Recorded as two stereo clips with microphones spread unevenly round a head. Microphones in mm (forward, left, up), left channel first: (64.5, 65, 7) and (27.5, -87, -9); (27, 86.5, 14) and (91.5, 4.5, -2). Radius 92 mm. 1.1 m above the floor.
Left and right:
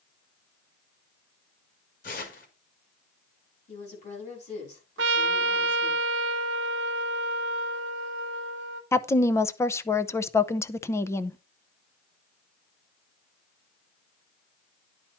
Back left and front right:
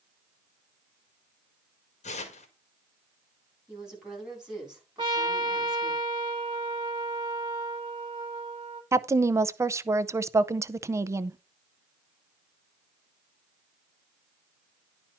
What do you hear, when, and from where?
2.0 s tearing paper: 125° left, 1.9 m
3.7 s a woman speaking: 35° left, 7.5 m
5.0 s a trumpet: 120° right, 0.9 m
8.9 s a woman speaking: straight ahead, 0.7 m